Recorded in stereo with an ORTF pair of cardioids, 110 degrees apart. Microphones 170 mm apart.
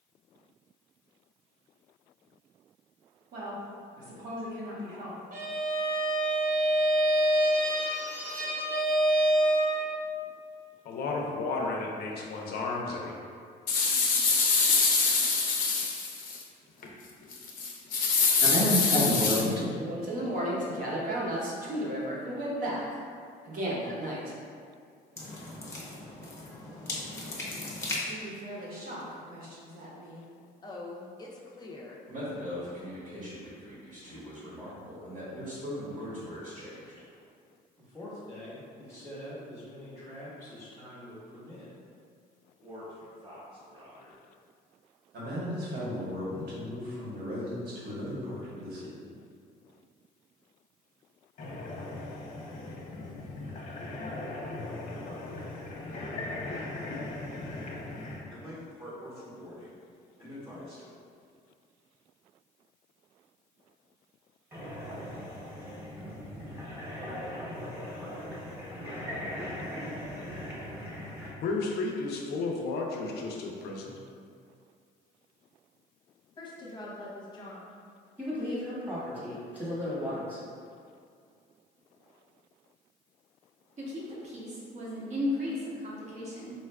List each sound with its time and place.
3.3 s a woman speaking: 70° right, 1.2 m
5.3 s a violin: 50° right, 0.5 m
10.8 s a man speaking: 65° left, 0.6 m
13.7 s a rattle: 55° left, 0.6 m
18.4 s a man speaking: 70° right, 1.2 m
19.8 s a man speaking: 50° right, 0.8 m
25.2 s dripping: 15° left, 0.7 m
28.1 s a woman speaking: 60° right, 1.0 m
30.6 s a woman speaking: 25° left, 0.5 m
32.1 s a man speaking: 50° right, 1.1 m
37.8 s a man speaking: straight ahead, 1.1 m
42.6 s a man speaking: 30° right, 1.2 m
45.1 s a man speaking: 70° right, 1.2 m
51.4 s breathing: 45° left, 0.7 m
58.3 s a man speaking: 20° right, 1.0 m
64.5 s breathing: 15° right, 0.8 m
71.4 s a man speaking: 65° left, 0.6 m
76.4 s a woman speaking: 25° left, 0.8 m
78.2 s a woman speaking: 10° right, 1.2 m
83.8 s a woman speaking: 40° right, 0.8 m